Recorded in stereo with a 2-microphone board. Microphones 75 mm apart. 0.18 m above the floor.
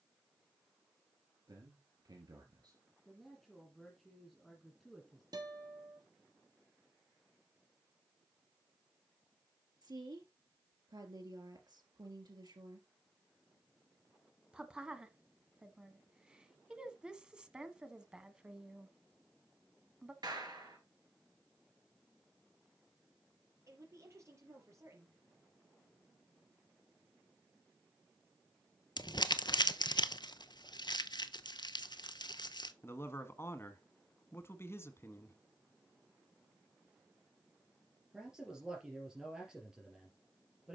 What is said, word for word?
Then came darkness. The natural virtues are gratuitous. See? Cried Lady Aurex, pointing to the shore. Papa, said Margaret, it is this suspense that is bad for you. But it would be interesting to know for certain. And the lover of honor, what will be his opinion? Perhaps it was lucky there was no accident to the man.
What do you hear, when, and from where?
1.5 s a man speaking: 65° right (ahead or behind), 3.5 m
3.0 s a man speaking: centre (ahead or behind), 2.5 m
5.3 s a guitar: 65° right (ahead or behind), 3 m
9.8 s a woman speaking: 65° right (ahead or behind), 3 m
14.5 s a woman speaking: 10° right (ahead or behind), 1.3 m
20.2 s a clap: 65° right (ahead or behind), 2.5 m
23.7 s a woman speaking: 40° right (ahead or behind), 5 m
29.0 s crumpling: 75° left (ahead or behind), 0.7 m
32.8 s a man speaking: 35° left (ahead or behind), 1.4 m
38.1 s a man speaking: 10° right (ahead or behind), 3.5 m